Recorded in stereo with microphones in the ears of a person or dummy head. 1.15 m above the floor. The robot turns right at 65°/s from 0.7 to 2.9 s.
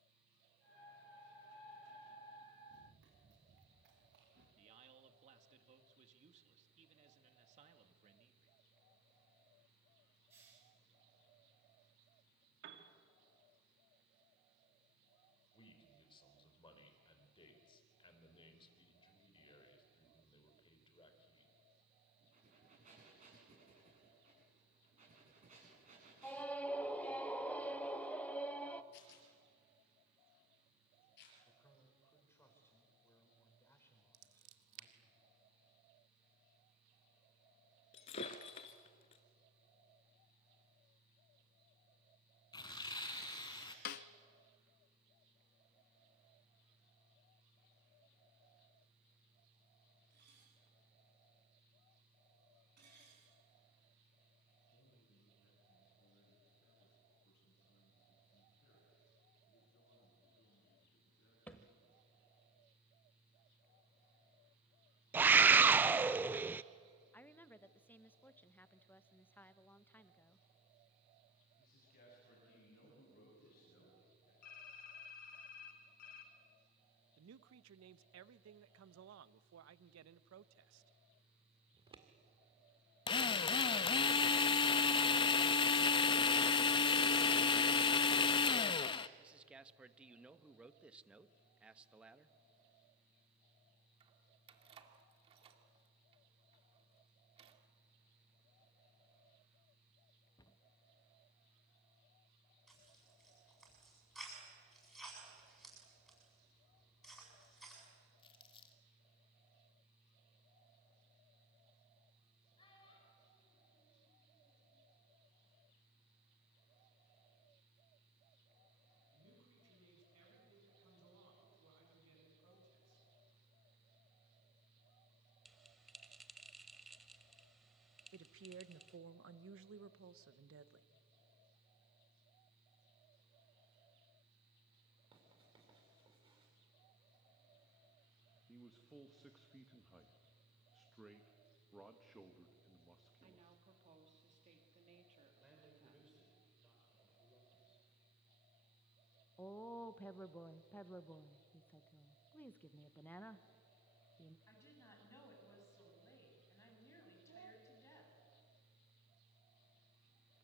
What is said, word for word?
The Isle of Blasted Hopes was useless, even as an asylum for inebriates. We needed sums of money and dates, and the names of the intermediaries through whom they were paid directly. The colonel could trust him where a more dashing officer might that the same misfortune happened to us in this hive a long time ago. Missus Gaspard, do you know who wrote this note? The new creature names everything that comes along before I can get in a protest. Missus Gaspard, do you know who wrote this note? Asked the latter. It appeared in a form unusually repulsive and deadly. He was full six feet in height, straight, broad-shouldered, and muscular. I now propose to state the nature of the Oh, peddler boy, peddler boy, he said to him, please give me a banana. He I did not know it was so late, and I'm nearly tired to death.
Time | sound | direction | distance
2.7 | running footsteps | 80° right | 7 m
4.6 | a man speaking | 40° right (ahead or behind) | 2 m
10.3 | a hiss | 15° right (ahead or behind) | 9 m
12.6 | a piano | 65° right (ahead or behind) | 2.5 m
15.5 | a man speaking | 30° left (ahead or behind) | 4 m
22.2 | breathing | 40° right (ahead or behind) | 7 m
26.2 | a scream | 10° left (ahead or behind) | 1.2 m
28.9 | tearing paper | 65° left (ahead or behind) | 7.5 m
31.4 | a man speaking | 15° left (ahead or behind) | 5 m
34.1 | scissors | 75° right (ahead or behind) | 2 m
37.9 | breaking glass | 30° left (ahead or behind) | 1.2 m
42.5 | tearing paper | 25° left (ahead or behind) | 2.5 m
43.9 | a snare drum | 55° left (ahead or behind) | 0.8 m
50.1 | dishes clattering | 55° right (ahead or behind) | 8 m
54.7 | a man speaking | 70° left (ahead or behind) | 10 m
61.5 | a thud | 10° left (ahead or behind) | 1.1 m
65.1 | a scream | 10° right (ahead or behind) | 0.5 m
67.1 | a woman speaking | 10° left (ahead or behind) | 1.0 m
71.6 | a man speaking | 50° left (ahead or behind) | 8.5 m
74.4 | typing on a keyboard | 55° left (ahead or behind) | 2 m
77.2 | a man speaking | 75° right (ahead or behind) | 0.8 m
81.7 | scissors | 25° right (ahead or behind) | 1.9 m
83.1 | a drill | 25° left (ahead or behind) | 0.6 m
89.2 | a man speaking | 5° right (ahead or behind) | 1.2 m
94.0 | keys jangling | 35° right (ahead or behind) | 2.5 m
100.4 | a cupboard door | 20° left (ahead or behind) | 0.6 m
102.7 | tearing paper | 5° right (ahead or behind) | 7.5 m
108.2 | crumpling | 30° left (ahead or behind) | 3.5 m
112.6 | a child speaking | 30° left (ahead or behind) | 4.5 m
119.1 | a man speaking | 85° right | 10 m
125.5 | a bell | centre (ahead or behind) | 1.9 m
128.1 | a woman speaking | 65° right (ahead or behind) | 1.1 m
135.1 | writing | 30° right (ahead or behind) | 5 m
138.5 | a man speaking | centre (ahead or behind) | 1.3 m
143.2 | a woman speaking | 35° right (ahead or behind) | 3 m
145.4 | a man speaking | 5° right (ahead or behind) | 5 m
149.4 | a woman speaking | 10° left (ahead or behind) | 0.8 m
154.5 | a woman speaking | 15° left (ahead or behind) | 8 m
157.3 | a child speaking | 75° right (ahead or behind) | 1.2 m